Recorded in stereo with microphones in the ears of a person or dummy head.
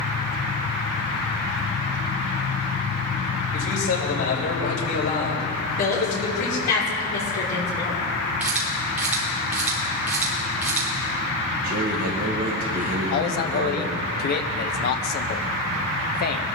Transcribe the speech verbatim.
Would you settle the matter right to be allowed? Bill, to the priest. Ask Mister Dinsmore. Jerry had no right to be here. All is unholy to it, but it's not simple. Fame.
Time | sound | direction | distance
3.5 | a man speaking | 80° left | 6 m
5.8 | a woman speaking | 50° left (ahead or behind) | 4.5 m
8.4 | a camera shutter | 10° right (ahead or behind) | 3 m
11.6 | a man speaking | 50° right (ahead or behind) | 1.7 m
13.1 | a man speaking | 50° left (ahead or behind) | 0.9 m